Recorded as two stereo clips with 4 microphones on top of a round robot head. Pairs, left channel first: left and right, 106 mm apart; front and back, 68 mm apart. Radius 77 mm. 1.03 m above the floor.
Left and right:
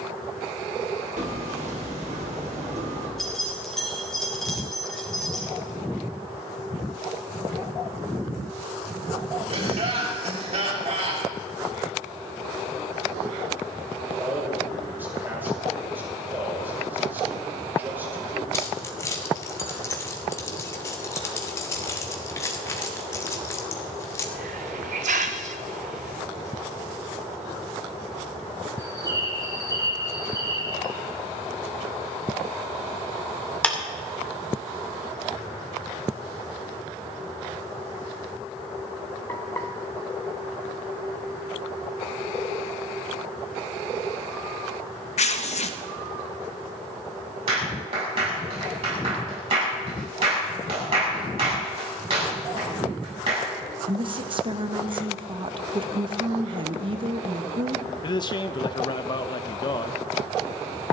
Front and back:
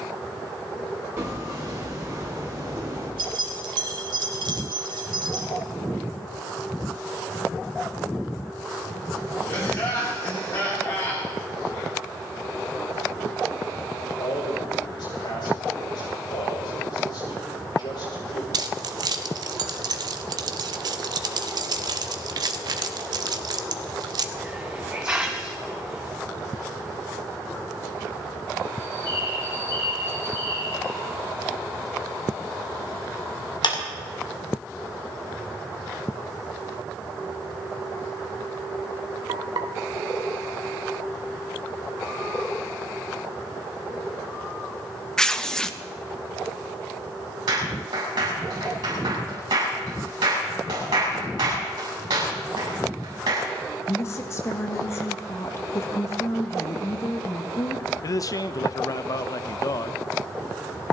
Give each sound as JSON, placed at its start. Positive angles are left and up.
{"t": 1.2, "sound": "hammering", "azimuth_deg": -115, "distance_m": 3.5}
{"t": 3.2, "sound": "keys jangling", "azimuth_deg": 180, "distance_m": 2.5}
{"t": 9.5, "sound": "laughter", "azimuth_deg": -65, "distance_m": 3.5}
{"t": 14.2, "sound": "a man speaking", "azimuth_deg": -20, "distance_m": 5.5}
{"t": 18.5, "sound": "keys jangling", "azimuth_deg": 160, "distance_m": 1.1}
{"t": 24.4, "sound": "a hiss", "azimuth_deg": -95, "distance_m": 0.8}
{"t": 28.8, "sound": "a bird", "azimuth_deg": -35, "distance_m": 4.5}
{"t": 33.6, "sound": "a clap", "azimuth_deg": 10, "distance_m": 2.5}
{"t": 39.3, "sound": "frying", "azimuth_deg": 165, "distance_m": 1.4}
{"t": 45.2, "sound": "tearing paper", "azimuth_deg": 85, "distance_m": 1.1}
{"t": 47.5, "sound": "a clap", "azimuth_deg": -135, "distance_m": 7.5}
{"t": 53.9, "sound": "a woman speaking", "azimuth_deg": -50, "distance_m": 1.2}
{"t": 58.0, "sound": "a man speaking", "azimuth_deg": 40, "distance_m": 0.6}